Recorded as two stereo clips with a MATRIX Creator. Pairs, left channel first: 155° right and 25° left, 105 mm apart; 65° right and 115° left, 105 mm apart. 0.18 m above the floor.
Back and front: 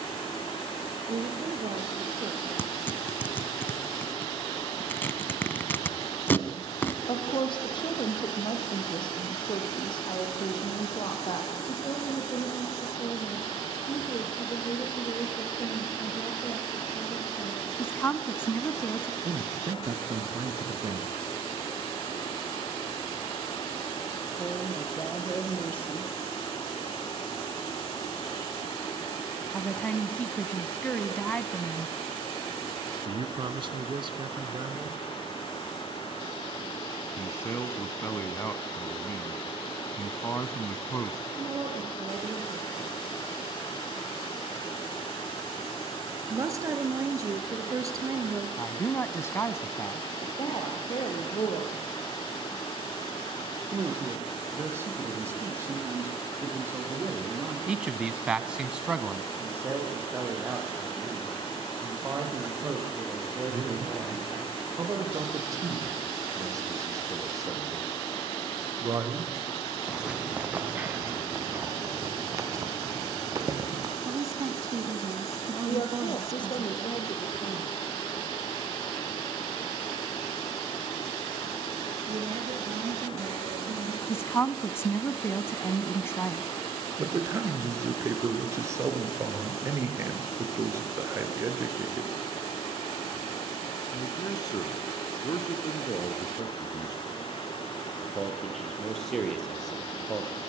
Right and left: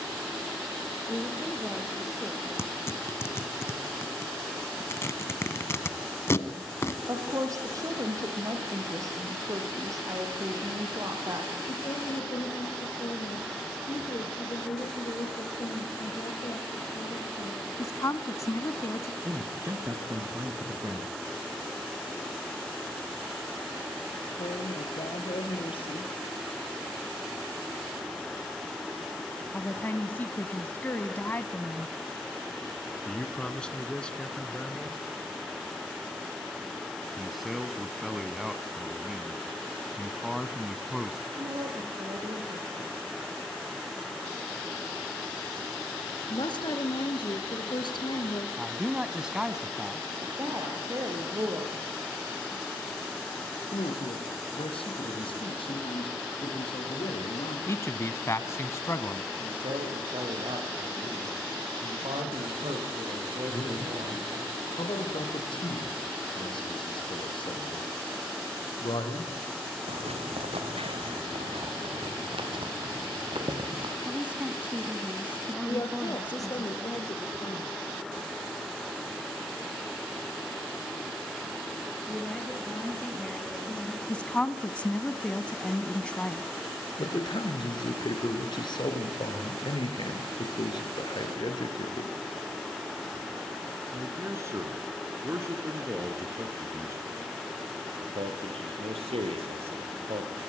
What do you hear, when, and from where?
1.1 s a woman speaking: 10° left, 6.5 m; by 2.5 s 25° left, 6.5 m
2.6 s tearing paper: 105° right, 1.5 m
7.1 s a woman speaking: 170° left, 5.5 m
11.7 s a woman speaking: 110° right, 4.5 m
17.8 s a woman speaking: 105° right, 1.3 m
19.2 s a man speaking: 55° left, 2.5 m
24.4 s a woman speaking: 85° right, 4 m
29.5 s a woman speaking: 105° right, 1.0 m
33.0 s a man speaking: 10° left, 2.0 m
37.2 s a man speaking: 160° right, 1.1 m
41.4 s a woman speaking: 80° left, 4.5 m
46.3 s a woman speaking: 30° right, 3 m
48.6 s a man speaking: 175° right, 1.1 m
50.2 s a woman speaking: 170° left, 6 m
53.7 s a man speaking: 45° right, 5.5 m
57.7 s a man speaking: 50° right, 1.4 m
59.4 s a man speaking: 90° left, 7.5 m
63.5 s a man speaking: 30° right, 6 m
69.9 s footsteps: 105° left, 2.5 m; by 74.0 s 75° left, 5.5 m
74.0 s a woman speaking: 45° left, 1.5 m
75.7 s a woman speaking: 120° right, 5 m
82.1 s a woman speaking: 20° left, 4.5 m
84.1 s a woman speaking: 130° right, 1.1 m
87.0 s a man speaking: 35° right, 3.5 m
93.9 s a man speaking: 170° left, 3 m
98.0 s a man speaking: 120° left, 4.5 m